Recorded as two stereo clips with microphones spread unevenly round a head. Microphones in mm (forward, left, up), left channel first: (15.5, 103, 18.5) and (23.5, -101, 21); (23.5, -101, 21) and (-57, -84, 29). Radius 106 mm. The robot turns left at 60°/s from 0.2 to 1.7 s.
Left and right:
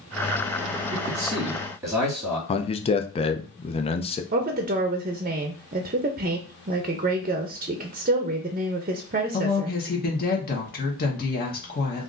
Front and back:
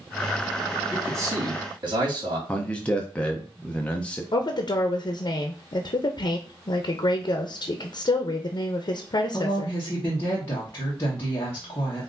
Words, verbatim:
You could see, as I saw on his deathbed with an unsafe... Over the door was his name, and through the paint, like a gray ghost, he could still read the name of his predecessor. How long has he been dead, Doctor? Dundee asked quietly.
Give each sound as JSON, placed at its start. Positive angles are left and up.
{"t": 0.9, "sound": "a man speaking", "azimuth_deg": -120, "distance_m": 2.5}
{"t": 2.5, "sound": "a man speaking", "azimuth_deg": 50, "distance_m": 0.6}
{"t": 4.3, "sound": "a woman speaking", "azimuth_deg": -35, "distance_m": 0.6}
{"t": 9.3, "sound": "a woman speaking", "azimuth_deg": 50, "distance_m": 1.2}